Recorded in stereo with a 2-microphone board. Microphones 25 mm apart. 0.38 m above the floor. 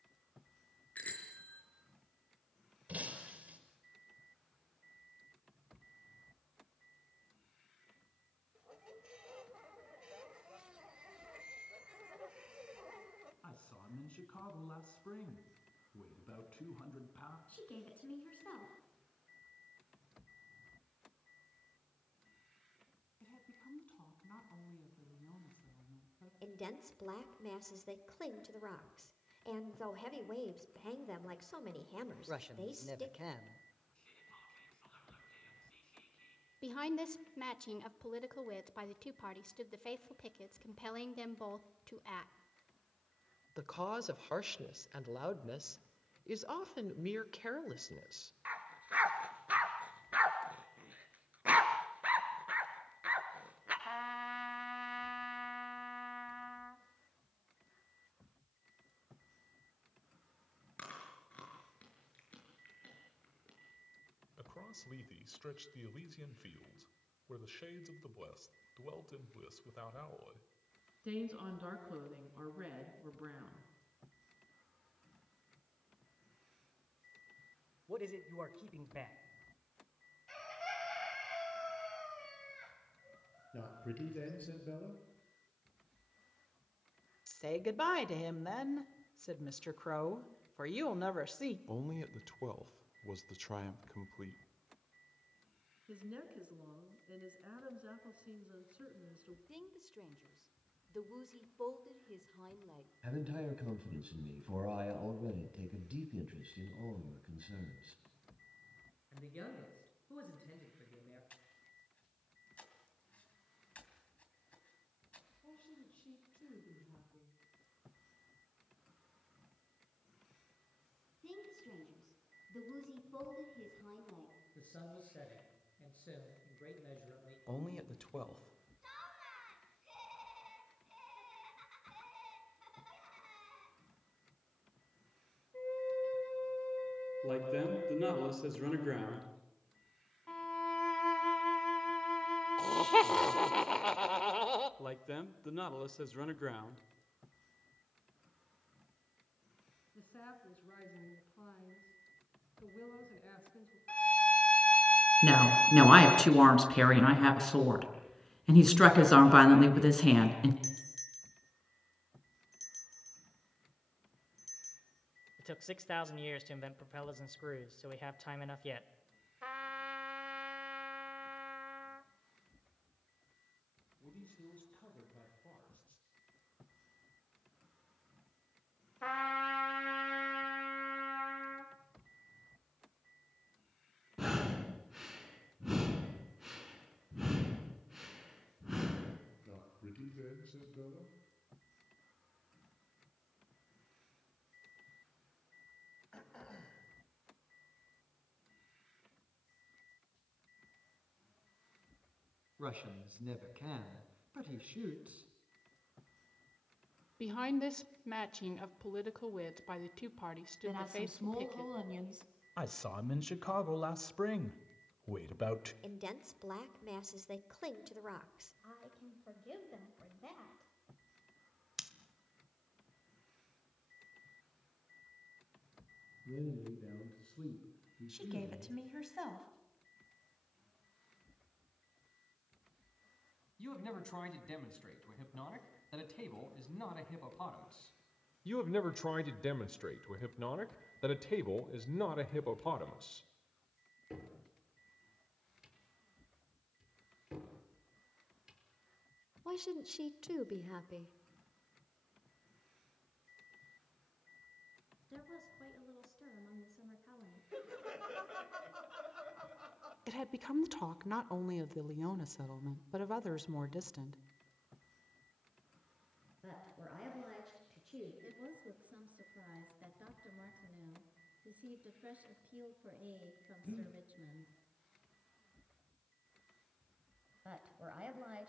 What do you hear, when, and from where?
0.9 s a bicycle bell: 80° left, 4.5 m
2.9 s breaking glass: 85° right, 6 m
8.6 s a squeak: 40° right (ahead or behind), 1.1 m
13.4 s a man speaking: 50° left (ahead or behind), 4 m
17.5 s a woman speaking: 75° left (ahead or behind), 5.5 m
23.2 s a woman speaking: 70° left (ahead or behind), 4.5 m
26.4 s a woman speaking: 5° left (ahead or behind), 1.5 m
32.3 s a man speaking: 25° right (ahead or behind), 1.0 m
34.0 s whispering: 40° left (ahead or behind), 5 m
36.6 s a woman speaking: 25° left (ahead or behind), 0.9 m
43.6 s a woman speaking: 20° right (ahead or behind), 0.9 m
48.5 s a dog barking: 75° right (ahead or behind), 2 m
53.9 s a trumpet: centre (ahead or behind), 0.9 m
60.8 s chewing: 60° left (ahead or behind), 7 m
64.4 s a man speaking: 5° right (ahead or behind), 1.6 m
71.0 s a woman speaking: 50° right (ahead or behind), 5.5 m
77.9 s a man speaking: 40° right (ahead or behind), 1.5 m
80.3 s a bird: 15° left (ahead or behind), 2 m
83.5 s a man speaking: 80° left, 6.5 m
87.3 s a woman speaking: 15° left (ahead or behind), 0.9 m
91.7 s a man speaking: 10° right (ahead or behind), 0.9 m
95.9 s a woman speaking: 55° right (ahead or behind), 3.5 m
99.5 s a woman speaking: 15° right (ahead or behind), 1.2 m
103.0 s a man speaking: 50° right (ahead or behind), 2.0 m
109.1 s a man speaking: 75° left (ahead or behind), 6.5 m
111.3 s breathing: 60° left (ahead or behind), 3 m
115.4 s a woman speaking: 65° left (ahead or behind), 9 m
121.2 s a woman speaking: 30° left (ahead or behind), 4.5 m
124.5 s a man speaking: 75° left (ahead or behind), 7 m
127.5 s a man speaking: 20° left (ahead or behind), 1.8 m
128.8 s laughter: 15° right (ahead or behind), 4 m
135.5 s a flute: 80° left, 3.5 m
137.2 s a man speaking: 10° right (ahead or behind), 7 m
140.3 s a violin: 30° left (ahead or behind), 2 m
142.6 s laughter: 20° left (ahead or behind), 1.0 m
144.8 s a man speaking: 20° left (ahead or behind), 1.0 m
149.9 s a woman speaking: 75° left (ahead or behind), 3.5 m
153.9 s a violin: 55° left (ahead or behind), 1.3 m
155.2 s a woman speaking: 10° left (ahead or behind), 4 m
160.6 s a doorbell: centre (ahead or behind), 3.5 m
165.4 s a man speaking: 20° left (ahead or behind), 0.8 m
169.4 s a trumpet: 50° right (ahead or behind), 0.9 m
174.0 s a man speaking: 70° left (ahead or behind), 7.5 m
179.0 s a trumpet: 40° left (ahead or behind), 5 m
184.2 s breathing: 15° right (ahead or behind), 3 m
189.4 s a man speaking: 55° left (ahead or behind), 7.5 m
196.1 s throat clearing: 35° left (ahead or behind), 3 m
202.6 s a man speaking: 70° right (ahead or behind), 3 m
207.2 s a woman speaking: 25° left (ahead or behind), 0.9 m
210.7 s a woman speaking: 50° right (ahead or behind), 3 m
212.6 s a man speaking: 15° left (ahead or behind), 1.2 m
215.8 s a woman speaking: 25° right (ahead or behind), 1.2 m
218.6 s a woman speaking: 10° left (ahead or behind), 2 m
221.8 s scissors: 10° right (ahead or behind), 1.1 m
226.2 s a man speaking: 35° left (ahead or behind), 4.5 m
228.1 s a woman speaking: 20° right (ahead or behind), 2.5 m
233.6 s a man speaking: 40° left (ahead or behind), 3 m
238.4 s a man speaking: 20° left (ahead or behind), 0.9 m
244.1 s a cupboard door: 15° right (ahead or behind), 5.5 m
249.4 s a woman speaking: 25° right (ahead or behind), 1.0 m
255.1 s a woman speaking: 5° left (ahead or behind), 4 m
257.5 s laughter: 30° right (ahead or behind), 2 m
260.1 s a woman speaking: 10° right (ahead or behind), 0.9 m
266.4 s a woman speaking: centre (ahead or behind), 6.5 m
268.2 s a woman speaking: 80° right, 4.5 m
273.6 s breathing: 15° left (ahead or behind), 7 m
277.4 s a woman speaking: 55° right (ahead or behind), 2.5 m